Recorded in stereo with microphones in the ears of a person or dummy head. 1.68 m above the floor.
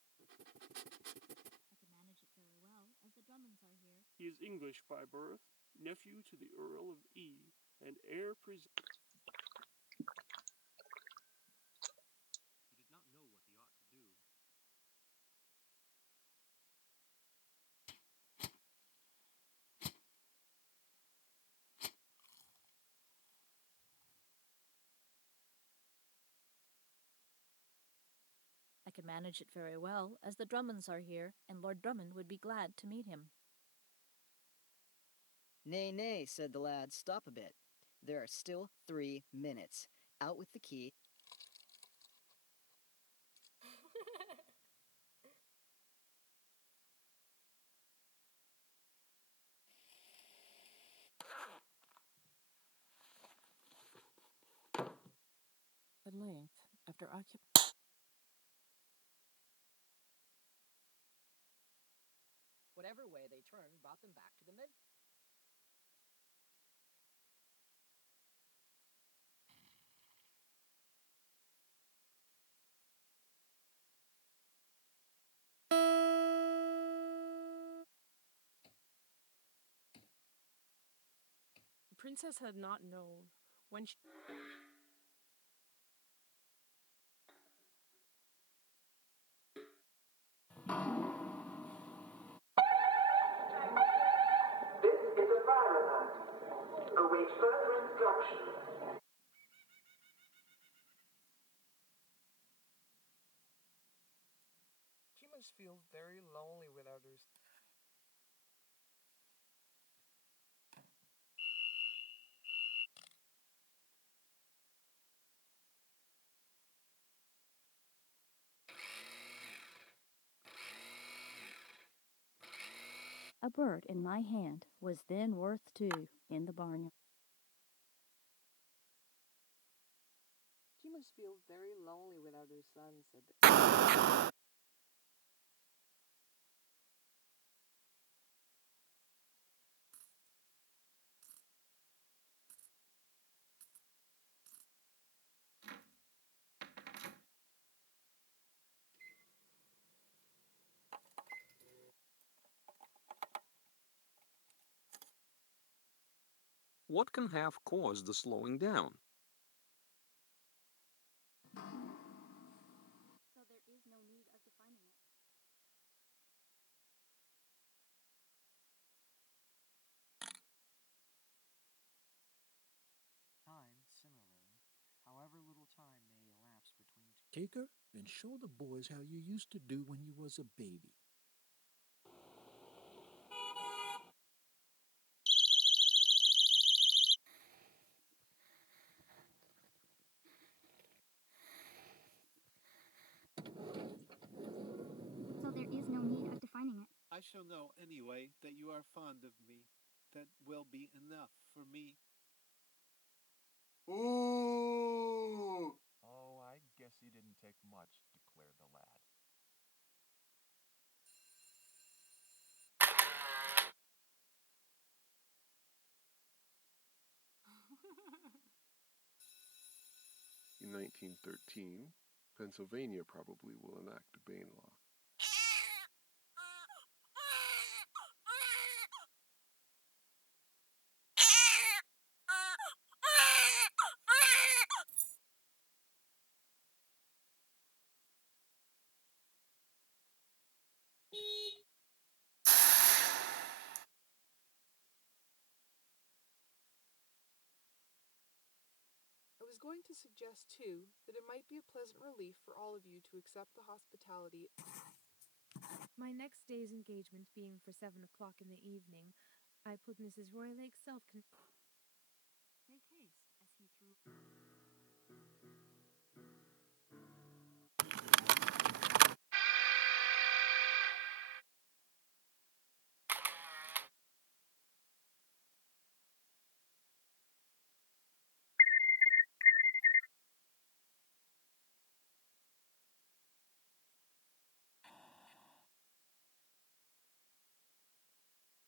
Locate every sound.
0.2 s breathing: 60° right (ahead or behind)
1.7 s a woman speaking: 30° right (ahead or behind)
4.2 s a man speaking: 40° right (ahead or behind)
8.8 s a gasp: 55° right (ahead or behind)
12.7 s a man speaking: 5° left (ahead or behind)
17.9 s a whoosh: 45° left (ahead or behind)
22.1 s chewing: 20° left (ahead or behind)
28.9 s a woman speaking: 50° right (ahead or behind)
35.6 s a man speaking: 50° left (ahead or behind)
41.0 s a pop: 25° left (ahead or behind)
43.6 s laughter: 35° right (ahead or behind)
49.7 s sawing: 35° left (ahead or behind)
51.2 s a zipper: 5° left (ahead or behind)
56.0 s a woman speaking: 20° right (ahead or behind)
57.5 s a clap: 25° right (ahead or behind)
62.8 s a man speaking: 50° right (ahead or behind)
69.5 s an explosion: 35° right (ahead or behind)
75.7 s a guitar: 65° right (ahead or behind)
78.6 s an alarm clock: 30° left (ahead or behind)
81.9 s a woman speaking: 55° right (ahead or behind)
84.0 s dishes clattering: centre (ahead or behind)
90.5 s dripping: 15° left (ahead or behind)
92.6 s a fire alarm: 25° right (ahead or behind)
99.2 s a bird: 30° right (ahead or behind)
105.2 s a woman speaking: 15° left (ahead or behind)
107.3 s a zipper: 50° right (ahead or behind)
111.4 s a fire alarm: 35° left (ahead or behind)
113.0 s a camera shutter: 45° left (ahead or behind)
118.7 s a blender: centre (ahead or behind)
123.4 s a woman speaking: 50° left (ahead or behind)
125.9 s a clap: 10° right (ahead or behind)
130.8 s a woman speaking: 25° left (ahead or behind)
133.4 s an explosion: 60° right (ahead or behind)
139.9 s a dropped coin: 80° right
145.6 s a cupboard door: 60° right (ahead or behind)
148.9 s a microwave: 55° right (ahead or behind)
150.9 s a running tap: 35° right (ahead or behind)
156.9 s a man speaking: 60° left (ahead or behind)
161.4 s dripping: 60° left (ahead or behind)
163.3 s a woman speaking: 65° right (ahead or behind)
170.2 s a camera shutter: centre (ahead or behind)
173.5 s a man speaking: 15° left (ahead or behind)
177.3 s a man speaking: 50° right (ahead or behind)
182.1 s a car horn: 10° left (ahead or behind)
185.3 s a siren: 5° left (ahead or behind); by 187.2 s centre (ahead or behind)
187.3 s whispering: 50° right (ahead or behind)
193.4 s a sliding door: 25° right (ahead or behind)
195.4 s a woman speaking: 55° right (ahead or behind)
197.1 s a man speaking: 40° right (ahead or behind)
203.9 s a shout: 20° left (ahead or behind)
206.0 s a man speaking: 10° left (ahead or behind)
211.1 s a bell: centre (ahead or behind)
212.8 s a camera shutter: 10° right (ahead or behind)
217.4 s laughter: 20° right (ahead or behind)
219.2 s a bell: 35° left (ahead or behind)
220.6 s a man speaking: 5° right (ahead or behind)
225.2 s a baby crying: 25° right (ahead or behind)
231.2 s a baby crying: 5° right (ahead or behind)
234.9 s keys jangling: 45° right (ahead or behind)
241.1 s a car horn: 5° left (ahead or behind)
242.4 s a hiss: 65° right (ahead or behind)
249.4 s a woman speaking: 40° left (ahead or behind)
254.6 s writing: 55° left (ahead or behind)
256.0 s a woman speaking: 55° right (ahead or behind)
261.3 s knocking: 15° right (ahead or behind)
262.7 s a woman speaking: 15° right (ahead or behind)
264.1 s a piano: 15° left (ahead or behind)
267.8 s typing on a keyboard: 60° right (ahead or behind)
269.3 s an alarm: 70° right (ahead or behind)
273.1 s a camera shutter: 15° right (ahead or behind)
278.6 s an alarm: 25° left (ahead or behind)
284.8 s an explosion: 5° left (ahead or behind)